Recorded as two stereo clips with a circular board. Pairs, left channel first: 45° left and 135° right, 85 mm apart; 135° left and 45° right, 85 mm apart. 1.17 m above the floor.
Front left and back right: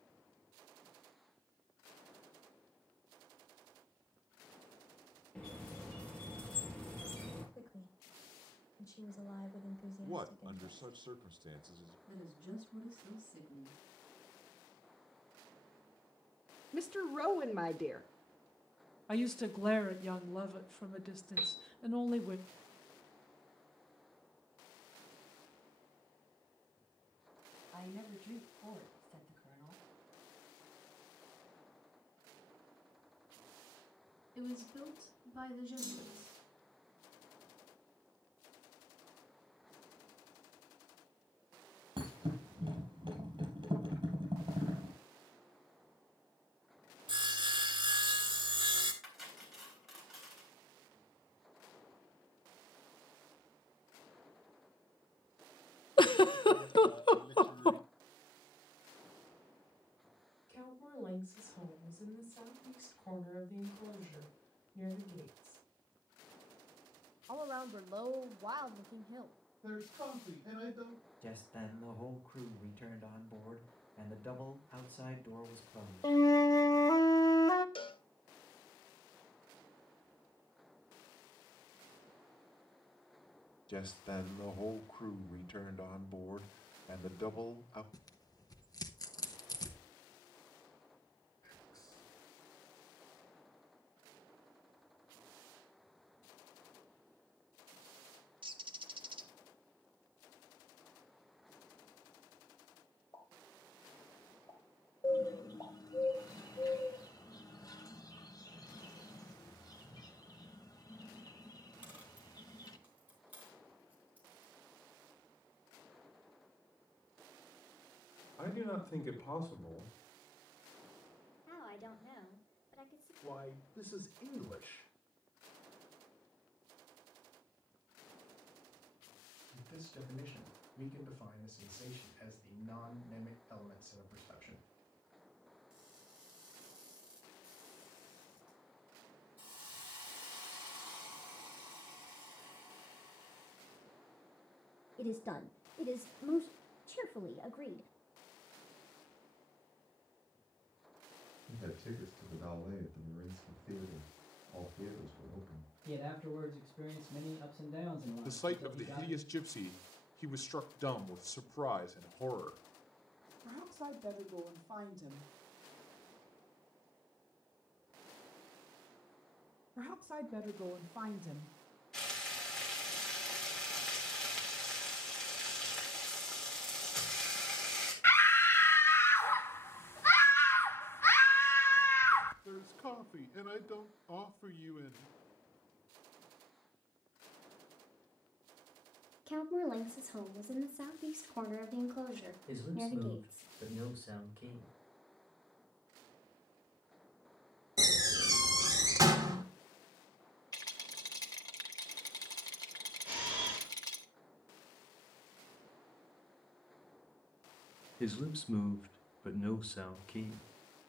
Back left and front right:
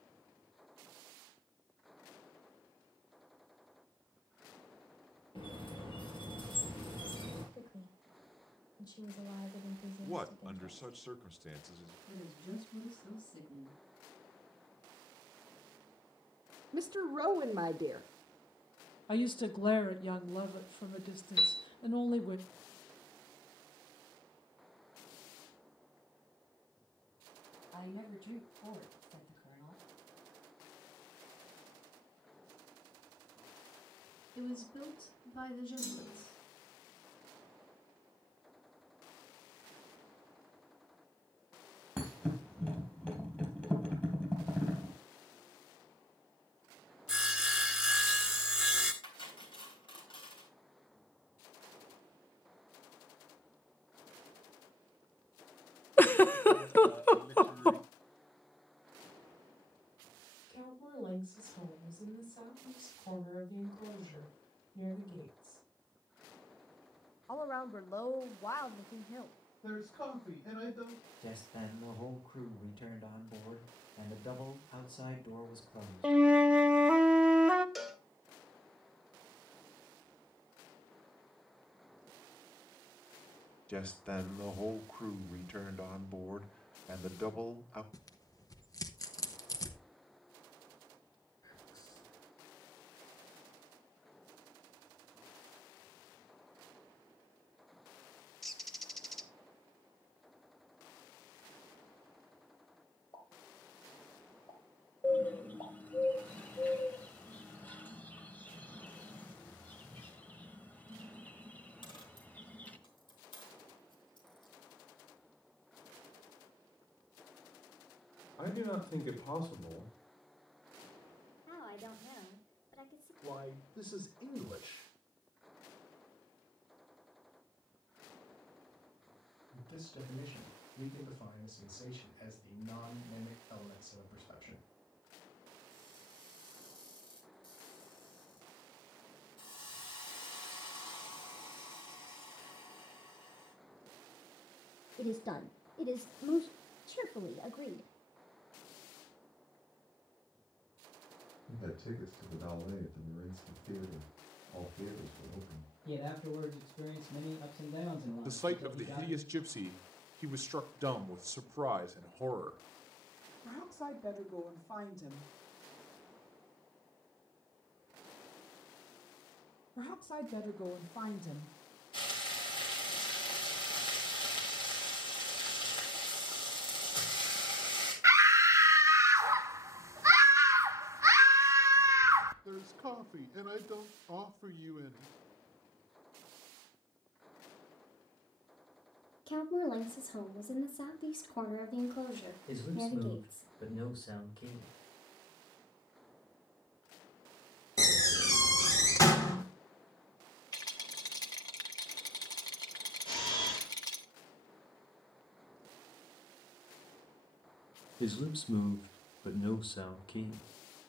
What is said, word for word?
Quickly. And she was alive with enthusiasm. What, under such circumstances? That is just what is so sickening. Mister Rowan, my dear. I used to glare at young Lovett from a distance, and only with... I never drink port, said the Colonel. It was built by the Jesuits. His home was in the southeast corner of the enclosure, near the gates. All around were low, wild-looking hills. There's coffee, and I don't... Just then the whole crew returned on board, and the double outside door was closed. Just then the whole crew returned on board, and the double out... I do not think it possible. How, I don't know, but I could see... Why, this is English. With this definition, we can define a sensation as the non-mimic elements of a perception. It is done. It is most cheerfully agreed. We had tickets to the ballet at the Mariinsky Theater. All theaters were open. He had afterwards experienced many ups and downs in life. The sight of the hideous gypsy, he was struck dumb with surprise and horror. Perhaps I'd better go and find him. Perhaps I'd better go and find him. There's coffee, and I don't offer you any. Count Marlanx's home was in the southeast corner of the enclosure, His lips near the moved, gates. But no sound came. His lips moved, but no sound came.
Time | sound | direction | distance
5.3 | a squeak | 125° left | 4.5 m
7.5 | a woman speaking | 95° left | 4.5 m
10.0 | a man speaking | 135° right | 1.1 m
12.1 | a woman speaking | 150° left | 9.5 m
16.7 | a woman speaking | 35° right | 0.8 m
19.1 | a woman speaking | 130° left | 1.8 m
21.4 | a piano | 165° left | 3 m
27.7 | a woman speaking | 125° left | 8 m
34.4 | a woman speaking | 150° left | 9.5 m
35.8 | a clunk | straight behind | 3 m
42.0 | a thud | 155° right | 4 m
47.1 | sawing | 130° right | 1.9 m
49.0 | cutlery clinking | 140° left | 3.5 m
56.0 | a giggle | 65° left | 0.6 m
60.5 | a woman speaking | 110° left | 7 m
67.3 | a woman speaking | 170° right | 0.9 m
69.6 | a man speaking | 170° left | 6 m
71.2 | a man speaking | 115° left | 4.5 m
76.0 | a flute | 30° left | 0.7 m
77.8 | a cowbell | 45° left | 0.7 m
83.7 | a man speaking | 60° left | 1.9 m
87.9 | tearing paper | 90° left | 0.9 m
91.4 | whispering | 90° left | 4.5 m
98.4 | a bird | 140° right | 0.9 m
103.1 | a pop | 105° left | 2.5 m
105.0 | a bird | 70° left | 1.4 m
111.8 | a dropped coin | 155° left | 3 m
118.4 | a man speaking | 100° left | 3 m
121.5 | a woman speaking | 95° left | 3.5 m
123.2 | a man speaking | 110° left | 3 m
129.5 | a man speaking | 120° left | 8 m
135.7 | crushing | 145° left | 6 m
139.4 | a hiss | 155° left | 9.5 m
145.0 | a woman speaking | 105° left | 0.8 m
151.5 | a man speaking | 140° left | 6.5 m
155.8 | a man speaking | 130° left | 6 m
158.2 | a man speaking | 5° left | 1.1 m
163.4 | a woman speaking | 175° right | 3 m
169.8 | a woman speaking | 155° left | 1.4 m
171.9 | frying | 130° left | 3.5 m
178.0 | a scream | 5° right | 0.6 m
182.4 | a man speaking | 10° right | 0.9 m
189.3 | a woman speaking | 150° left | 2.5 m
192.5 | a man speaking | 160° left | 5.5 m
197.8 | a door slam | straight behind | 2 m
200.5 | a rattle | 90° left | 1.4 m
203.1 | a camera shutter | 155° left | 4.5 m
208.0 | a man speaking | 125° left | 1.5 m